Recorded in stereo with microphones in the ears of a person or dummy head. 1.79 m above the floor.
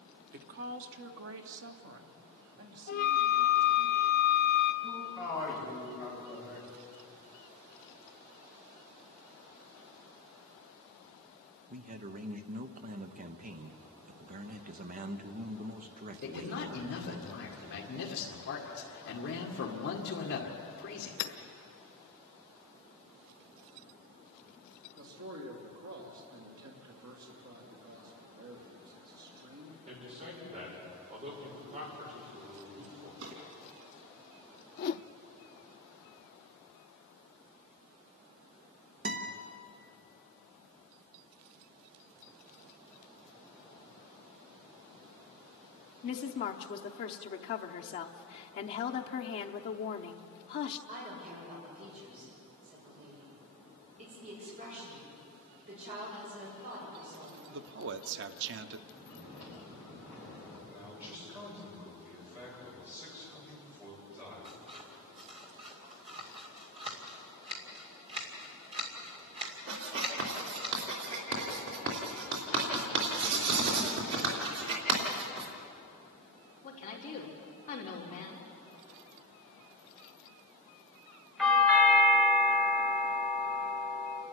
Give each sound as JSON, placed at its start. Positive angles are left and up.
{"t": 0.3, "sound": "a woman speaking", "side_deg": -40, "distance_m": 0.9}
{"t": 2.9, "sound": "a flute", "side_deg": 50, "distance_m": 2.0}
{"t": 4.8, "sound": "a man speaking", "side_deg": -10, "distance_m": 9.0}
{"t": 11.7, "sound": "a man speaking", "side_deg": -45, "distance_m": 1.0}
{"t": 16.2, "sound": "a man speaking", "side_deg": 65, "distance_m": 2.0}
{"t": 21.2, "sound": "hammering", "side_deg": 70, "distance_m": 1.7}
{"t": 25.0, "sound": "a man speaking", "side_deg": -75, "distance_m": 2.5}
{"t": 29.9, "sound": "a man speaking", "side_deg": -40, "distance_m": 5.5}
{"t": 33.2, "sound": "a drawer", "side_deg": -70, "distance_m": 5.0}
{"t": 34.8, "sound": "a whoosh", "side_deg": 55, "distance_m": 0.5}
{"t": 39.0, "sound": "a guitar", "side_deg": -35, "distance_m": 1.1}
{"t": 46.0, "sound": "a woman speaking", "side_deg": 45, "distance_m": 0.8}
{"t": 50.9, "sound": "a woman speaking", "side_deg": -40, "distance_m": 7.5}
{"t": 57.5, "sound": "a man speaking", "side_deg": -60, "distance_m": 0.9}
{"t": 58.9, "sound": "snoring", "side_deg": -10, "distance_m": 8.0}
{"t": 60.7, "sound": "a man speaking", "side_deg": -10, "distance_m": 9.5}
{"t": 64.5, "sound": "scissors", "side_deg": -30, "distance_m": 2.5}
{"t": 69.7, "sound": "writing", "side_deg": -60, "distance_m": 3.5}
{"t": 76.6, "sound": "a woman speaking", "side_deg": 40, "distance_m": 4.0}
{"t": 81.4, "sound": "a doorbell", "side_deg": -5, "distance_m": 3.5}